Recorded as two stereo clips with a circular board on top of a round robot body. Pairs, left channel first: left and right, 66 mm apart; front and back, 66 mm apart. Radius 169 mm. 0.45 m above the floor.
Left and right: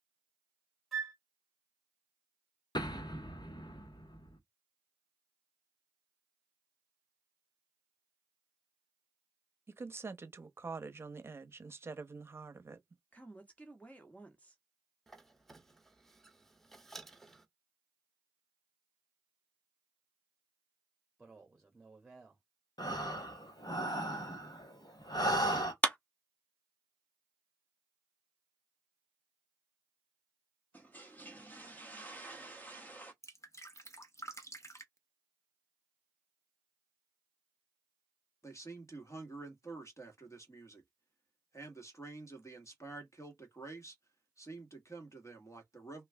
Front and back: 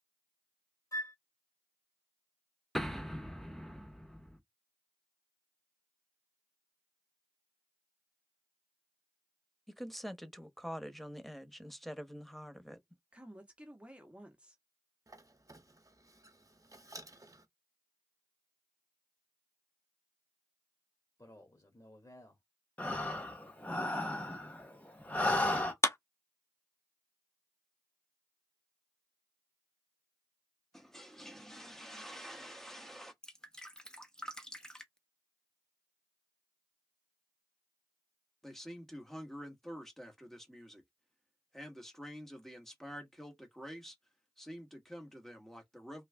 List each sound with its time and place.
0.9 s a flute: straight ahead, 1.5 m
2.8 s an explosion: 85° left, 0.6 m
9.7 s a woman speaking: 85° right, 0.8 m
13.1 s a woman speaking: 130° left, 1.1 m
15.1 s a squeak: 175° left, 0.8 m
21.2 s a man speaking: straight ahead, 1.4 m
22.8 s breathing: 70° left, 0.7 m
25.8 s a clap: 30° left, 0.8 m
30.7 s a toilet flushing: 80° left, 1.2 m
33.2 s dripping: 75° left, 1.0 m
38.4 s a man speaking: 85° left, 1.6 m